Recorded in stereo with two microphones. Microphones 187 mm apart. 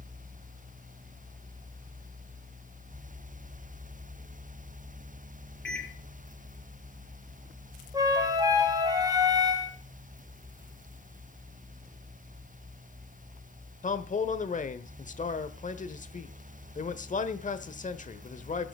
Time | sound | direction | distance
5.7 | a microwave | 70° left (ahead or behind) | 7.5 m
7.9 | a flute | 20° right (ahead or behind) | 2 m
13.8 | a man speaking | 45° left (ahead or behind) | 1.0 m